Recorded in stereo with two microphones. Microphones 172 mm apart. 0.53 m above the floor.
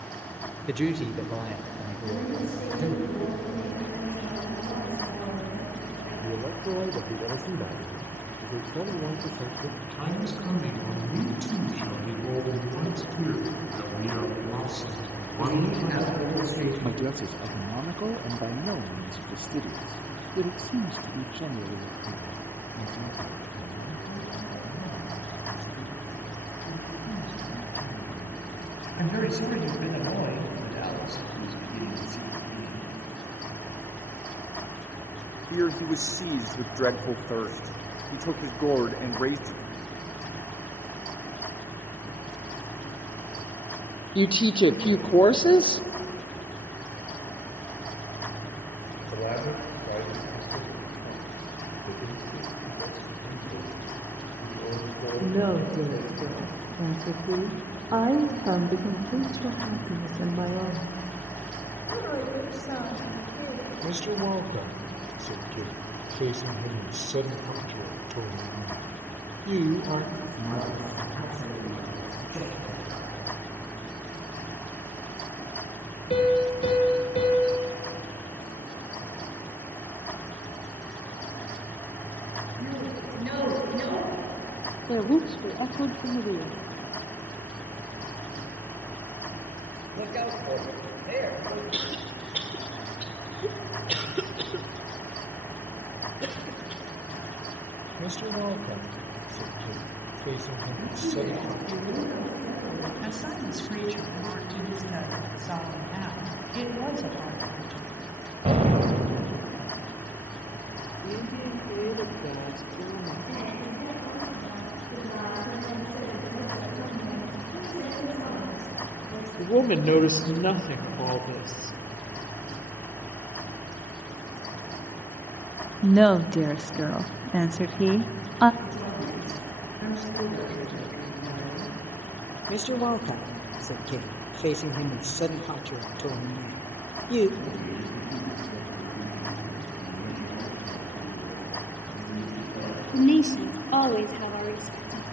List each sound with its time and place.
0.7 s a man speaking: 5° left (ahead or behind), 1.6 m; by 3.0 s 25° right (ahead or behind), 2.5 m
2.0 s a woman speaking: 55° left (ahead or behind), 9.5 m
6.2 s a man speaking: 15° right (ahead or behind), 1.5 m
9.8 s a man speaking: 5° left (ahead or behind), 6.5 m
15.4 s a man speaking: 65° right (ahead or behind), 7 m
16.8 s a man speaking: 30° right (ahead or behind), 0.7 m
22.8 s a man speaking: 75° left (ahead or behind), 3.5 m
29.0 s a man speaking: 70° left (ahead or behind), 4 m
35.5 s a man speaking: 15° left (ahead or behind), 0.7 m
44.1 s a woman speaking: 30° left (ahead or behind), 0.9 m
49.1 s a man speaking: 60° left (ahead or behind), 2.5 m
55.2 s a woman speaking: 25° right (ahead or behind), 1.2 m
61.9 s a woman speaking: 20° left (ahead or behind), 3.5 m
63.8 s a man speaking: 45° right (ahead or behind), 1.6 m
70.2 s a man speaking: 15° left (ahead or behind), 5.5 m
76.1 s a piano: 35° left (ahead or behind), 2.5 m
82.6 s a woman speaking: 85° right, 8 m
84.9 s a woman speaking: 25° left (ahead or behind), 1.0 m
89.9 s a man speaking: 60° right (ahead or behind), 3 m
91.7 s a cough: 5° right (ahead or behind), 1.7 m
98.0 s a man speaking: 40° right (ahead or behind), 1.8 m
100.8 s a woman speaking: 80° right, 7.5 m
103.0 s a woman speaking: 5° right (ahead or behind), 4.5 m
108.5 s an explosion: 40° right (ahead or behind), 2.5 m
111.0 s a woman speaking: 55° left (ahead or behind), 1.9 m
113.3 s a woman speaking: 45° left (ahead or behind), 9.5 m
119.4 s a woman speaking: 45° left (ahead or behind), 1.3 m
125.8 s a woman speaking: centre (ahead or behind), 0.6 m
128.6 s a woman speaking: 85° left, 7.5 m
132.5 s a man speaking: 35° left (ahead or behind), 1.0 m
137.4 s a man speaking: 65° left (ahead or behind), 5.5 m
142.9 s a woman speaking: 45° left (ahead or behind), 1.2 m